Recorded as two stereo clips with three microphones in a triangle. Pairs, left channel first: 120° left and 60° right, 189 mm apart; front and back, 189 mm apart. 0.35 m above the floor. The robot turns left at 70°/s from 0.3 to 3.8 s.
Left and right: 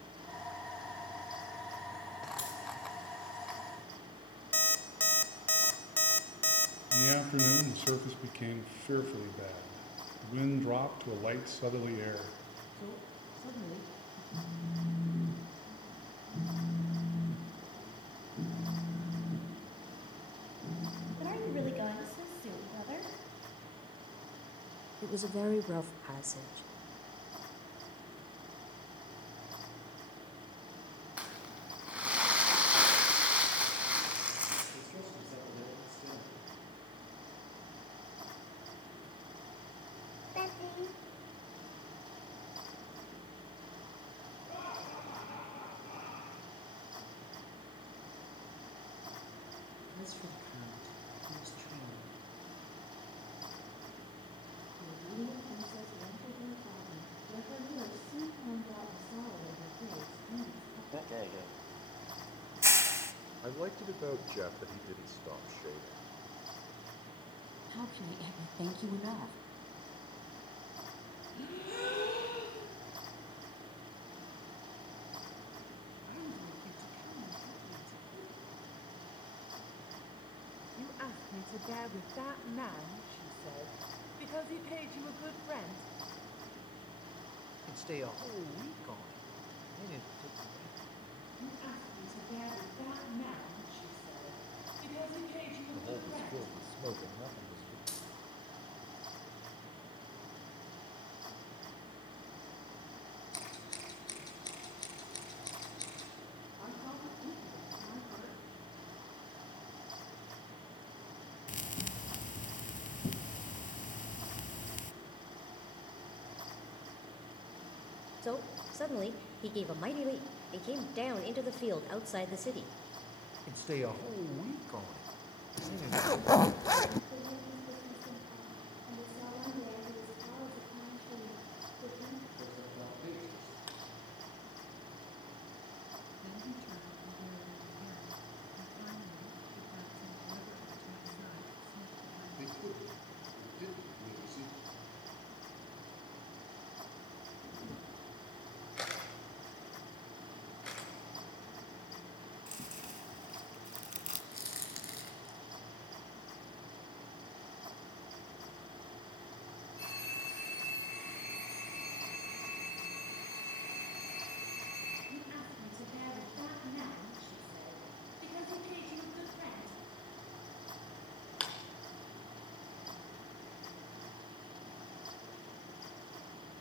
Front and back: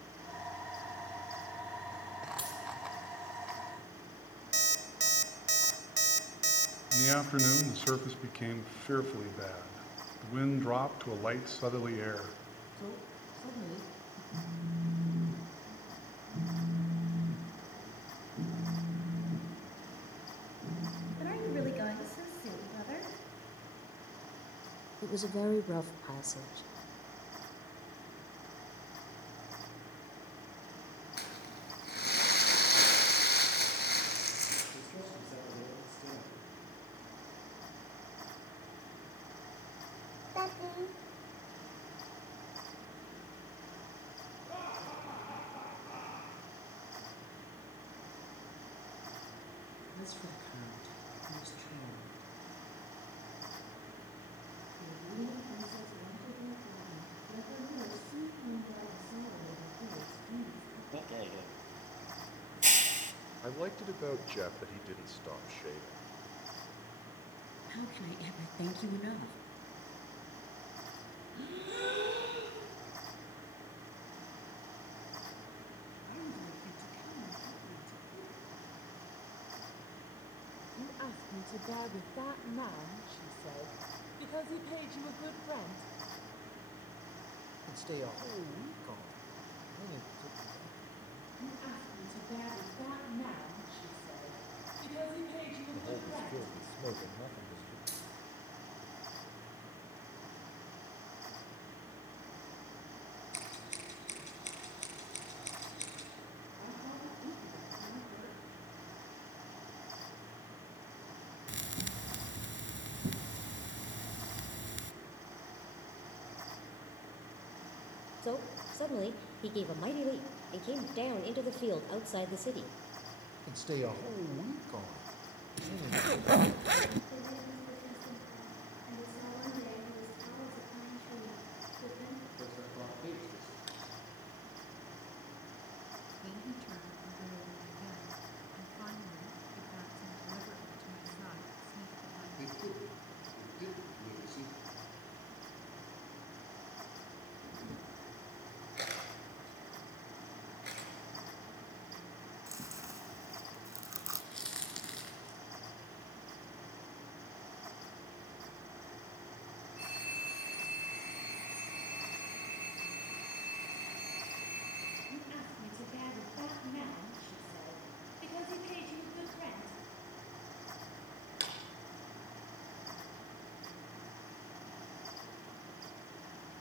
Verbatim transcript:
In the afternoon, the surface became fearfully bad. The wind dropped to a light southerly air. So, suddenly, but are you really going so soon, brother? It was a very rough passage. As for the current, it was trailing. The leading princess entered the garden, let her nurse soon pointed out the sorrow of her face and its there you go. I liked it about Jeff that he didn't stop shaving. How can I ever thank you enough? To bear with that man, she said, because he paid you a good rent. You could stay a whole week on it. Then it took me. You asked me to bear with that man, she said, because he paid you a good rent. The hole was filled with smoke and nothing was fixed. So, suddenly, he gave a mighty leap and came down into the field outside the city. You'd stay a whole week on it.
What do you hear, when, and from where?
2.4 s a dropped coin: 115° left, 4 m; by 2.6 s 100° left, 4 m
4.5 s an alarm clock: 160° right, 1.1 m
6.9 s a man speaking: 80° right, 1.9 m
12.8 s a woman speaking: 65° left, 3 m
14.3 s a phone buzzing: 135° right, 5 m
21.2 s a woman speaking: 15° right, 2.5 m
25.0 s a woman speaking: 10° right, 0.8 m
31.2 s crumpling: 25° left, 3.5 m
34.7 s a man speaking: 25° right, 8 m
40.4 s a child speaking: 115° left, 1.0 m
44.5 s laughter: 80° left, 9.5 m
50.0 s a woman speaking: 25° right, 5 m
54.8 s a woman speaking: 150° right, 7.5 m
60.9 s a rattle: 135° right, 1.1 m
63.4 s a man speaking: 85° right, 1.2 m
67.7 s a woman speaking: 5° left, 2 m
71.3 s a gasp: 160° left, 4 m
76.1 s a woman speaking: 30° right, 3.5 m
80.8 s a woman speaking: 45° left, 1.0 m
87.7 s a man speaking: 140° right, 1.1 m
91.4 s a woman speaking: 65° left, 9.5 m
95.7 s a man speaking: 5° right, 1.8 m
97.9 s a dropped coin: 155° right, 2.5 m
103.3 s scissors: 50° left, 5 m
106.6 s a woman speaking: 130° right, 8 m
111.5 s a thud: 170° left, 0.8 m
118.2 s a woman speaking: 35° left, 1.5 m
123.5 s a man speaking: 130° right, 1.7 m
125.6 s a zipper: 165° right, 0.6 m
127.1 s a woman speaking: 5° left, 6.5 m
132.3 s a man speaking: 85° right, 3.5 m
133.7 s a clap: 20° left, 4 m
136.2 s a woman speaking: 90° right, 3.5 m
142.4 s a man speaking: 30° right, 7.5 m
147.4 s a camera shutter: 155° right, 5 m
152.5 s chewing: 105° right, 2 m
154.3 s a crack: 85° left, 4.5 m
159.8 s a phone ringing: 45° left, 7.5 m
165.1 s a woman speaking: 45° right, 7 m
171.4 s a clap: 155° right, 3.5 m